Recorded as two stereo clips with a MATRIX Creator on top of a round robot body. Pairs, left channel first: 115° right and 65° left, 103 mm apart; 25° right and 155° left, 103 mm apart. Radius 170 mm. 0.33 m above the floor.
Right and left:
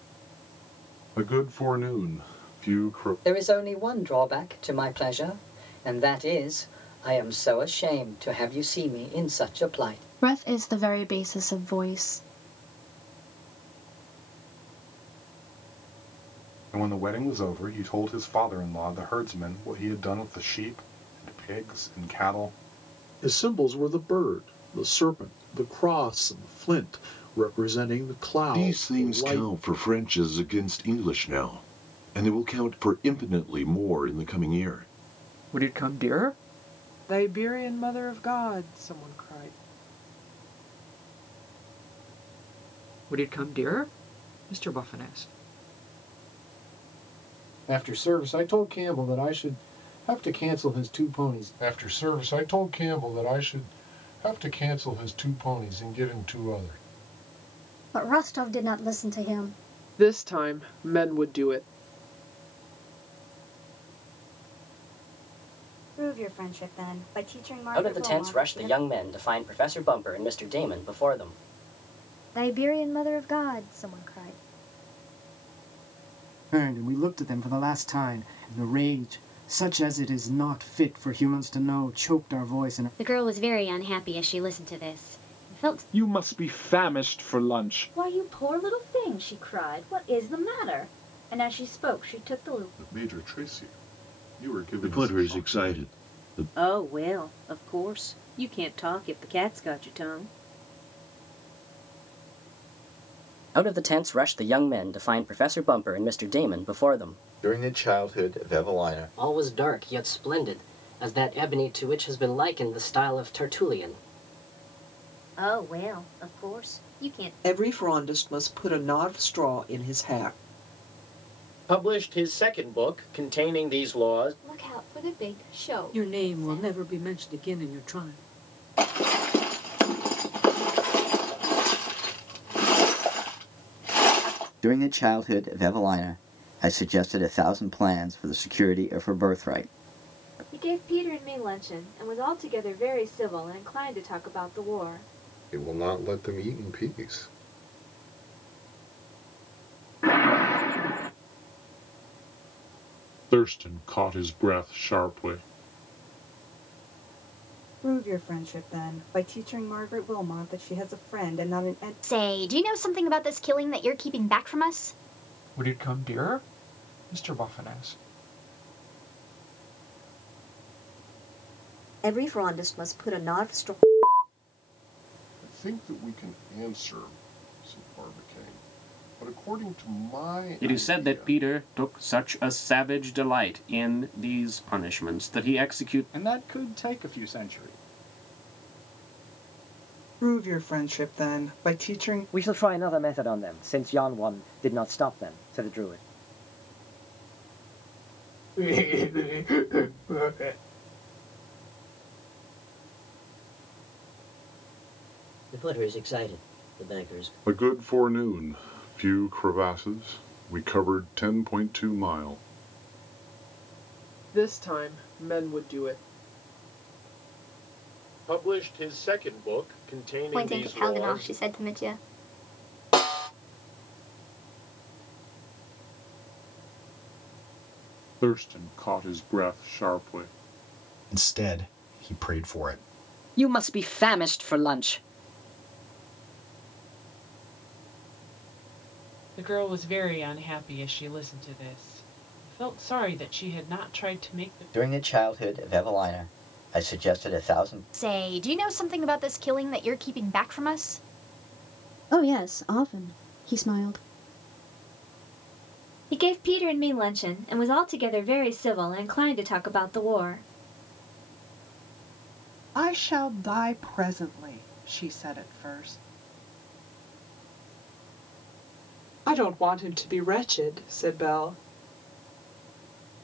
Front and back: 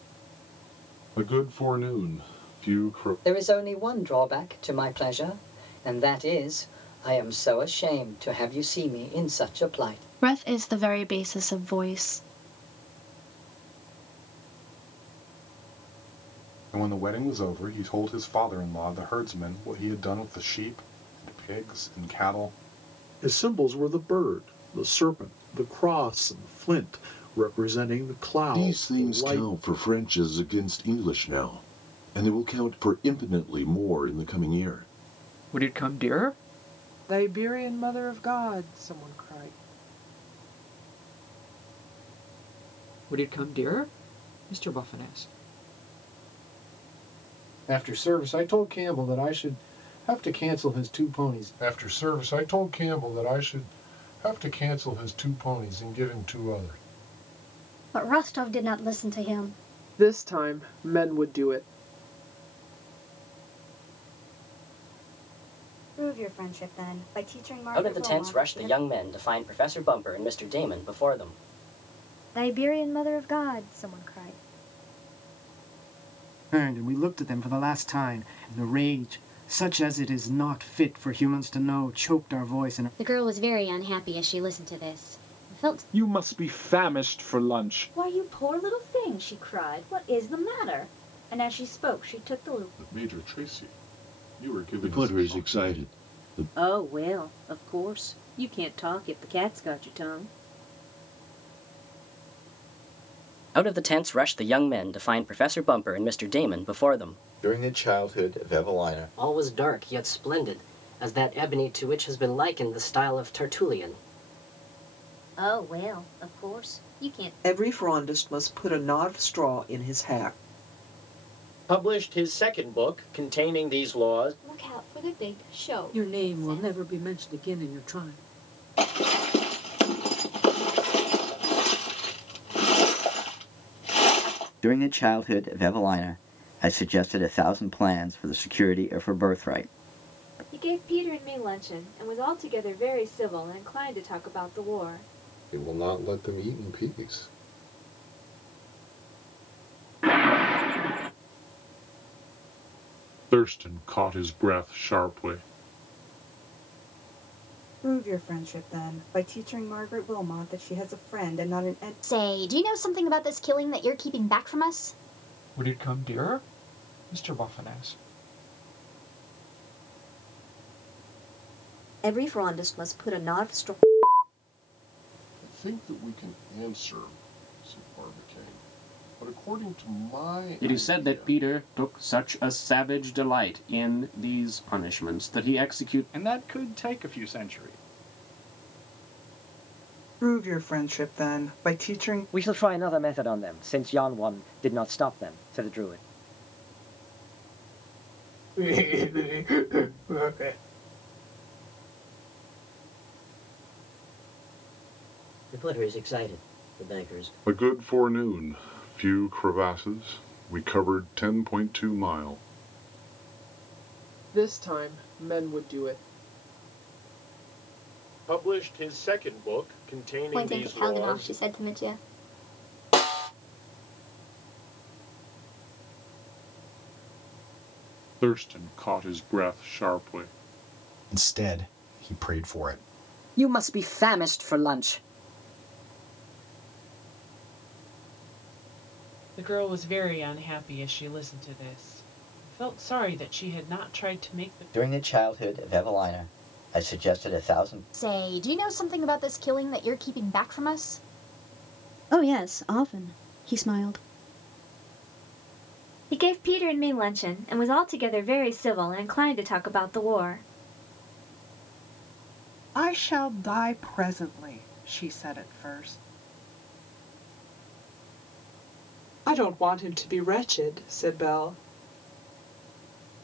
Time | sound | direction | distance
1.2 | a man speaking | 50° right | 1.7 m
3.2 | a man speaking | 70° right | 3 m
10.2 | a woman speaking | 110° right | 1.2 m
16.7 | a man speaking | 55° right | 1.9 m
23.2 | a man speaking | 150° right | 1.7 m
28.5 | a man speaking | 35° right | 1.6 m
35.5 | a man speaking | 40° left | 0.9 m
37.1 | a woman speaking | 165° right | 1.2 m
43.1 | a man speaking | 35° right | 1.6 m
47.7 | a man speaking | 85° right | 2 m
51.6 | a man speaking | 85° right | 3.5 m
57.9 | a woman speaking | 95° right | 1.6 m
60.0 | a woman speaking | 145° left | 1.0 m
66.0 | a woman speaking | 85° right | 2.5 m
67.7 | a man speaking | 70° right | 3 m
72.3 | a woman speaking | 70° right | 0.9 m
76.5 | a man speaking | 95° left | 1.5 m
83.0 | a woman speaking | 175° left | 1.3 m
85.9 | a man speaking | 165° right | 0.8 m
88.0 | a woman speaking | 75° right | 1.9 m
92.8 | a man speaking | 55° right | 2.5 m
94.8 | a man speaking | 175° left | 1.7 m
96.6 | a woman speaking | 160° left | 1.0 m
103.5 | a man speaking | 60° left | 0.9 m
107.4 | a man speaking | 70° right | 2.5 m
109.2 | a man speaking | 80° right | 2 m
115.4 | a woman speaking | 60° right | 1.7 m
117.4 | a woman speaking | 90° right | 2 m
121.7 | a man speaking | 70° right | 2.5 m
124.4 | a woman speaking | 65° right | 2.0 m
125.9 | a man speaking | 155° left | 1.6 m
128.8 | dishes clattering | 45° right | 2.5 m
134.6 | a man speaking | 35° left | 1.0 m
140.5 | a woman speaking | 75° right | 2 m
145.5 | a man speaking | 40° right | 2 m
150.0 | a whoosh | 125° right | 1.2 m
153.3 | a man speaking | 140° right | 1.6 m
157.8 | a woman speaking | 80° right | 2.5 m
162.0 | a woman speaking | 35° right | 1.1 m
165.6 | a man speaking | 60° right | 3 m
172.0 | a woman speaking | 65° right | 1.5 m
173.8 | an alarm | 95° left | 0.5 m
175.4 | a man speaking | 60° right | 2.5 m
180.6 | a man speaking | 20° right | 1.3 m
186.1 | a man speaking | 100° right | 1.5 m
190.2 | a woman speaking | 90° right | 1.8 m
192.3 | a man speaking | 95° right | 0.8 m
198.6 | laughter | 155° right | 1.7 m
205.5 | a man speaking | 85° right | 2.5 m
207.5 | a man speaking | 100° left | 1.1 m
214.3 | a woman speaking | 170° right | 1.6 m
218.3 | a man speaking | 85° right | 2.5 m
220.3 | a woman speaking | 40° right | 1.9 m
222.9 | a snare drum | 65° right | 2.5 m
228.2 | a man speaking | 120° right | 1.1 m
231.1 | a man speaking | 155° right | 2 m
233.4 | a man speaking | 175° left | 1.0 m
239.4 | a woman speaking | 80° right | 3 m
244.7 | a man speaking | 70° right | 3 m
247.9 | a woman speaking | 10° right | 1.0 m
252.1 | a woman speaking | 115° right | 1.4 m
256.1 | a woman speaking | 90° right | 1.8 m
262.8 | a woman speaking | 40° left | 1.2 m
269.3 | a woman speaking | 75° right | 2 m